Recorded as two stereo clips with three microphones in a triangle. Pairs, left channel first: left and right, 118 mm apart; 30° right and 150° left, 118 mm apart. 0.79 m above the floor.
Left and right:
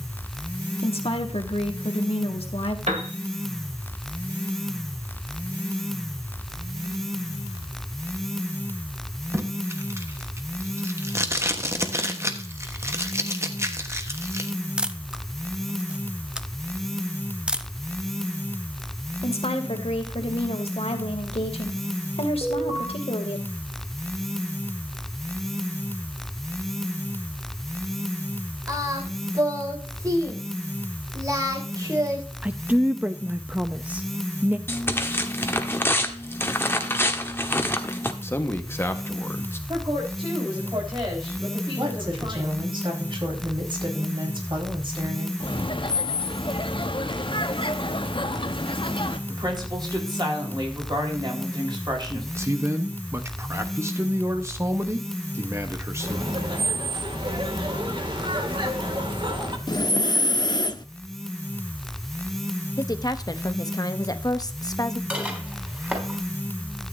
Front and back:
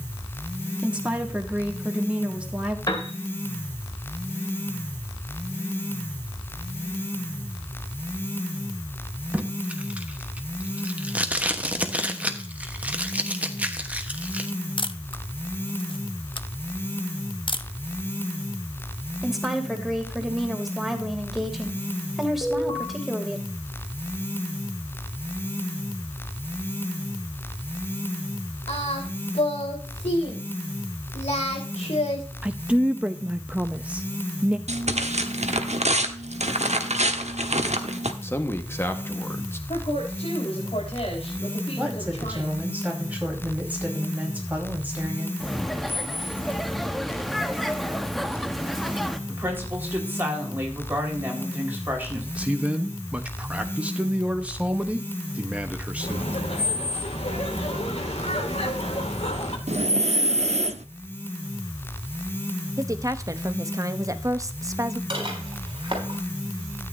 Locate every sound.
0.8 s a woman speaking: 75° left, 1.7 m
2.9 s a piano: 80° right, 3 m
9.3 s tape being pulled: 140° right, 1.2 m
14.8 s a camera shutter: 10° right, 0.7 m
19.2 s a woman speaking: 65° left, 2.5 m
22.4 s an alarm: 60° right, 5 m
28.7 s singing: 30° right, 3 m
32.4 s a woman speaking: 150° right, 0.6 m
34.7 s tearing paper: 160° left, 1.0 m
38.2 s a man speaking: 30° left, 1.3 m
39.7 s a woman speaking: 45° right, 4.5 m
41.8 s a woman speaking: 135° right, 4.5 m
45.4 s laughter: 60° left, 1.2 m
49.3 s a woman speaking: 140° right, 4.5 m
52.4 s a man speaking: 140° right, 1.0 m
56.0 s laughter: 45° right, 2.5 m
59.7 s breathing: 140° left, 0.8 m
62.8 s a woman speaking: 115° left, 0.9 m
65.1 s dishes clattering: 165° right, 3.5 m